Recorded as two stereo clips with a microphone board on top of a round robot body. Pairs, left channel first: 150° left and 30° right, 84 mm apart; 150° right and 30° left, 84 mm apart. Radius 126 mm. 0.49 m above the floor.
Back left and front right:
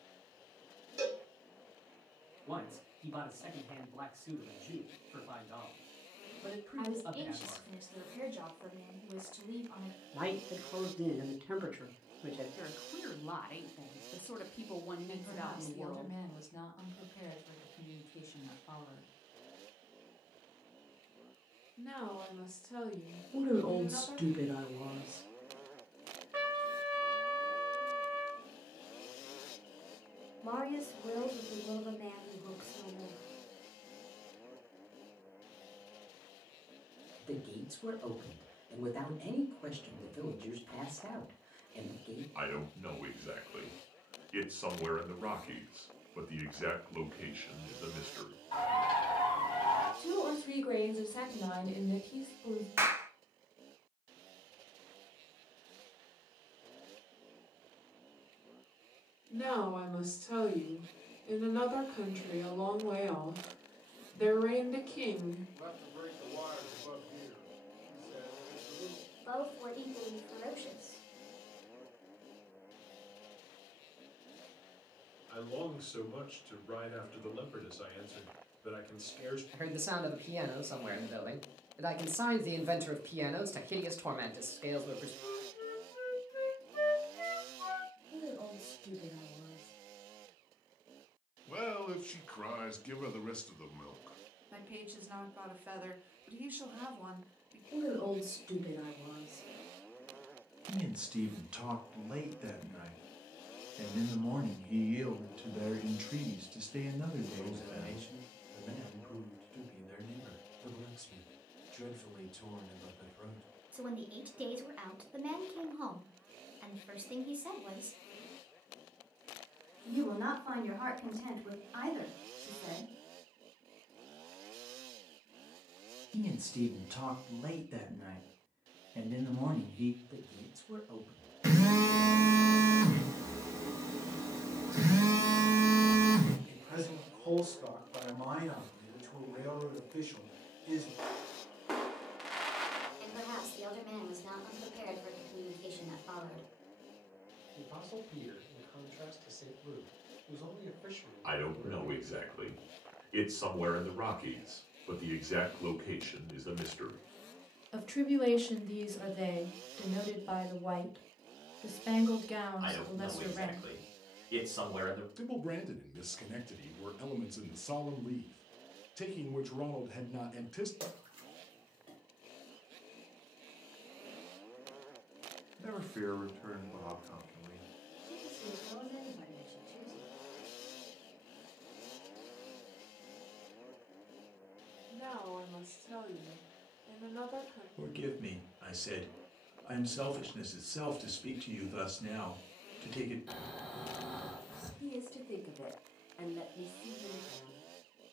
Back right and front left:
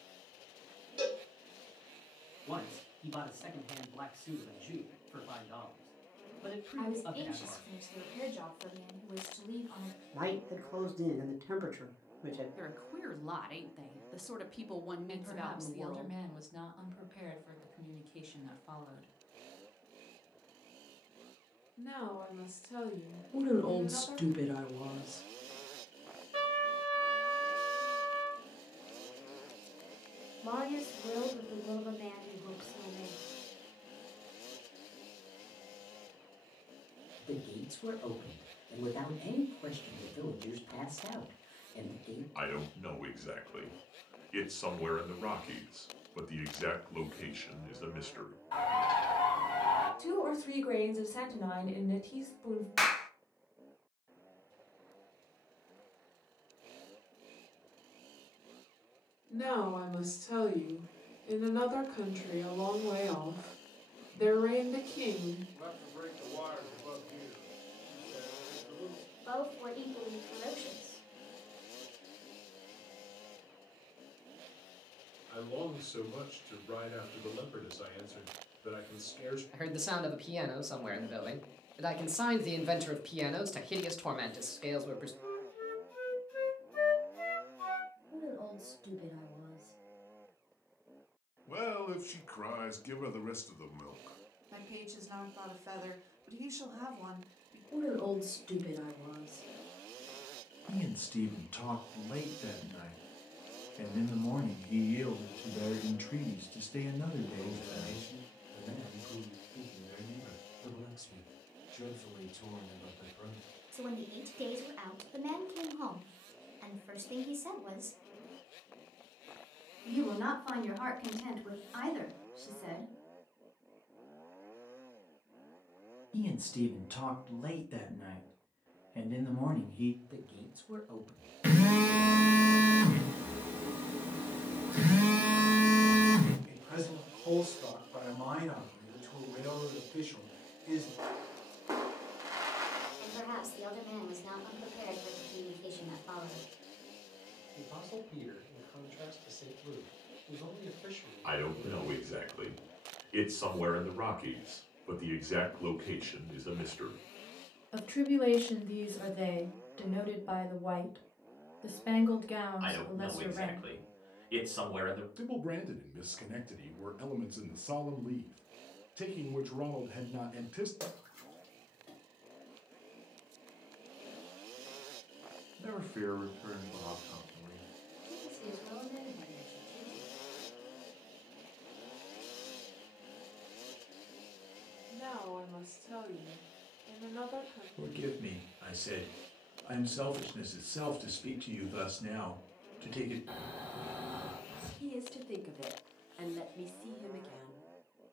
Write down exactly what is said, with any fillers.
Once, he bought a second-hand black suit of a Jew for five dollars. But it proved I was anxious to finish the repair job for a man who was to leave on a... Night had closed in and the temperature, which had... They're a queer lot, ain't they? The sort of people one meets about in the world. The older man was not unprepared for the communication that followed. Now I must tell you... What an old another? stupid I was. Marius thrilled with the will of a man who hopes no man. The gates were opened, and without any question the villagers passed out. And the gate... I don't know exactly. It's somewhere in the Rockies, but the exact location is a mystery. Two or three grains of satinine in a teaspoon... Now I must tell you, in another country a long way off, there reigned a king. We'll have to break the wires above here, he said. Both were equally ferocious. I long so much to ride after the leopardess, I answered, that I can scarce... I heard the sound of a piano somewhere in the building, and I consigned the inventor of pianos to hideous torment as scales were... Pers what an old stupid I was. Well, if she cries, give her the rest of the milk. My page has not got a feather, but he shall have one. What an old stupid I was. He and Stephen talked late that night, and in the morning he yielded to their entreaties to stay another day with them. The man proved speaking their neighbor, the blacksmith, dreadfully torn about the throat. So when the eight days were out, the man came home, and the first thing he said was, "You will not find your heart content with either," she said. He and Stephen talked late that night, and in the morning he... The gates were open. A present of coal stock by a mine operator to a railroad official is... And perhaps the elder man was not unprepared for the communication that followed. The Apostle Peter, in contrast to Saint Luke, was only a fisherman... I don't know exactly. It's somewhere in the Rockies, but the exact location is a mystery. Of tribulation these are they, denoted by the white, the spangled gowns of the lesser rank. I don't know exactly. It's somewhere in the... Sybil Brandon and Miss Schenectady were elements in the solemn leave, taking which Ronald had not anticipated. Never fear, returned Bob confidently. Now I must tell you, in another country... Forgive me, I said. I am selfishness itself to speak to you thus now, to take it... He is to think of it, and let me see him again.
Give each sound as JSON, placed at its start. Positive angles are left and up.
{"t": 1.0, "sound": "a cowbell", "azimuth_deg": 25, "distance_m": 1.1}
{"t": 2.5, "sound": "a man speaking", "azimuth_deg": -80, "distance_m": 1.4}
{"t": 6.8, "sound": "a woman speaking", "azimuth_deg": -90, "distance_m": 0.9}
{"t": 10.1, "sound": "a man speaking", "azimuth_deg": 35, "distance_m": 0.9}
{"t": 12.6, "sound": "a woman speaking", "azimuth_deg": 120, "distance_m": 0.7}
{"t": 15.1, "sound": "a woman speaking", "azimuth_deg": 115, "distance_m": 1.0}
{"t": 21.8, "sound": "a woman speaking", "azimuth_deg": -135, "distance_m": 0.7}
{"t": 23.3, "sound": "a woman speaking", "azimuth_deg": -65, "distance_m": 1.0}
{"t": 26.3, "sound": "a trumpet", "azimuth_deg": 40, "distance_m": 0.8}
{"t": 30.4, "sound": "a woman speaking", "azimuth_deg": 140, "distance_m": 0.9}
{"t": 37.2, "sound": "a man speaking", "azimuth_deg": -125, "distance_m": 1.0}
{"t": 42.4, "sound": "a man speaking", "azimuth_deg": -70, "distance_m": 0.8}
{"t": 48.5, "sound": "a bird", "azimuth_deg": 180, "distance_m": 0.8}
{"t": 50.0, "sound": "a woman speaking", "azimuth_deg": 165, "distance_m": 1.1}
{"t": 52.8, "sound": "a clap", "azimuth_deg": -60, "distance_m": 0.5}
{"t": 59.3, "sound": "a woman speaking", "azimuth_deg": -135, "distance_m": 1.7}
{"t": 65.5, "sound": "a man speaking", "azimuth_deg": -30, "distance_m": 1.2}
{"t": 69.2, "sound": "a woman speaking", "azimuth_deg": 150, "distance_m": 1.1}
{"t": 75.3, "sound": "a man speaking", "azimuth_deg": -130, "distance_m": 1.8}
{"t": 79.5, "sound": "a man speaking", "azimuth_deg": -50, "distance_m": 0.7}
{"t": 85.2, "sound": "a flute", "azimuth_deg": 145, "distance_m": 1.3}
{"t": 88.1, "sound": "a woman speaking", "azimuth_deg": 5, "distance_m": 1.4}
{"t": 91.5, "sound": "a man speaking", "azimuth_deg": -145, "distance_m": 0.7}
{"t": 94.5, "sound": "a woman speaking", "azimuth_deg": 25, "distance_m": 0.7}
{"t": 97.7, "sound": "a woman speaking", "azimuth_deg": -25, "distance_m": 1.5}
{"t": 100.7, "sound": "a man speaking", "azimuth_deg": -100, "distance_m": 0.8}
{"t": 107.3, "sound": "a man speaking", "azimuth_deg": -125, "distance_m": 1.4}
{"t": 113.7, "sound": "a woman speaking", "azimuth_deg": 25, "distance_m": 0.8}
{"t": 119.8, "sound": "a woman speaking", "azimuth_deg": -50, "distance_m": 1.6}
{"t": 126.1, "sound": "a man speaking", "azimuth_deg": -90, "distance_m": 0.8}
{"t": 130.0, "sound": "a man speaking", "azimuth_deg": -30, "distance_m": 0.8}
{"t": 131.4, "sound": "a phone buzzing", "azimuth_deg": -20, "distance_m": 0.8}
{"t": 136.5, "sound": "a man speaking", "azimuth_deg": -40, "distance_m": 1.8}
{"t": 141.0, "sound": "a pop", "azimuth_deg": 60, "distance_m": 0.6}
{"t": 143.0, "sound": "a woman speaking", "azimuth_deg": -115, "distance_m": 1.5}
{"t": 147.6, "sound": "a man speaking", "azimuth_deg": -65, "distance_m": 1.4}
{"t": 151.2, "sound": "a man speaking", "azimuth_deg": -15, "distance_m": 1.6}
{"t": 157.7, "sound": "a woman speaking", "azimuth_deg": -125, "distance_m": 1.0}
{"t": 162.6, "sound": "a man speaking", "azimuth_deg": -40, "distance_m": 1.9}
{"t": 165.2, "sound": "a man speaking", "azimuth_deg": 70, "distance_m": 0.8}
{"t": 170.8, "sound": "a splash", "azimuth_deg": -35, "distance_m": 1.1}
{"t": 175.6, "sound": "a man speaking", "azimuth_deg": 55, "distance_m": 0.7}
{"t": 178.0, "sound": "a woman speaking", "azimuth_deg": 155, "distance_m": 1.6}
{"t": 184.9, "sound": "a woman speaking", "azimuth_deg": -20, "distance_m": 1.2}
{"t": 187.8, "sound": "a man speaking", "azimuth_deg": 45, "distance_m": 1.0}
{"t": 193.3, "sound": "snoring", "azimuth_deg": 55, "distance_m": 1.0}
{"t": 194.8, "sound": "a woman speaking", "azimuth_deg": 120, "distance_m": 0.7}